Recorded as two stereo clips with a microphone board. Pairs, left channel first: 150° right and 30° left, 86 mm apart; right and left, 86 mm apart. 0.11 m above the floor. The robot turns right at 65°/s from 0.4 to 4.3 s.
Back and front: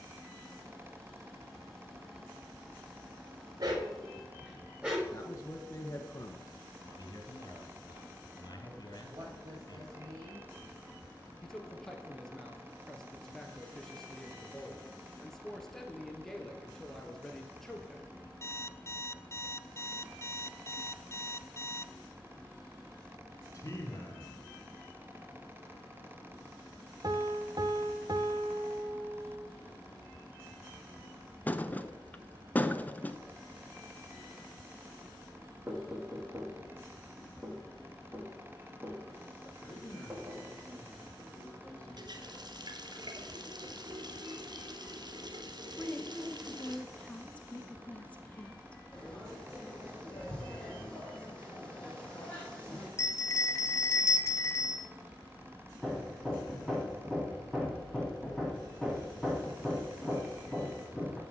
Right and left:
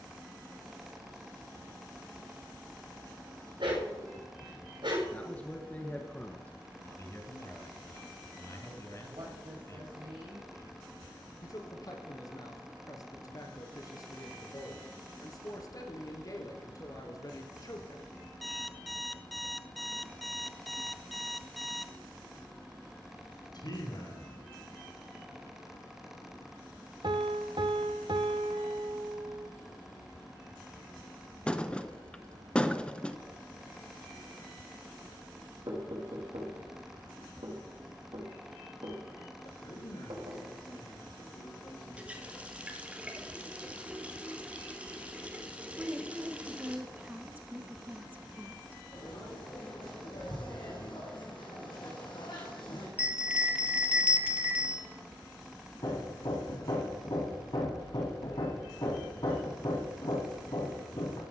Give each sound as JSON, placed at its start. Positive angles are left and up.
{"t": 3.6, "sound": "a dog barking", "azimuth_deg": 60, "distance_m": 6.0}
{"t": 5.1, "sound": "a man speaking", "azimuth_deg": -145, "distance_m": 1.2}
{"t": 6.8, "sound": "a man speaking", "azimuth_deg": -130, "distance_m": 2.5}
{"t": 9.1, "sound": "a woman speaking", "azimuth_deg": 65, "distance_m": 4.5}
{"t": 11.4, "sound": "a man speaking", "azimuth_deg": -65, "distance_m": 2.0}
{"t": 18.4, "sound": "an alarm clock", "azimuth_deg": 180, "distance_m": 0.5}
{"t": 23.5, "sound": "a man speaking", "azimuth_deg": -105, "distance_m": 3.0}
{"t": 27.0, "sound": "a piano", "azimuth_deg": 70, "distance_m": 0.7}
{"t": 31.5, "sound": "a thud", "azimuth_deg": -140, "distance_m": 0.7}
{"t": 35.7, "sound": "knocking", "azimuth_deg": 95, "distance_m": 5.0}
{"t": 39.4, "sound": "a man speaking", "azimuth_deg": -75, "distance_m": 5.5}
{"t": 42.0, "sound": "a running tap", "azimuth_deg": 15, "distance_m": 1.4}
{"t": 45.8, "sound": "a woman speaking", "azimuth_deg": 145, "distance_m": 1.4}
{"t": 48.9, "sound": "frying", "azimuth_deg": -75, "distance_m": 6.0}
{"t": 53.0, "sound": "a bell", "azimuth_deg": 165, "distance_m": 1.1}
{"t": 55.8, "sound": "hammering", "azimuth_deg": -60, "distance_m": 2.5}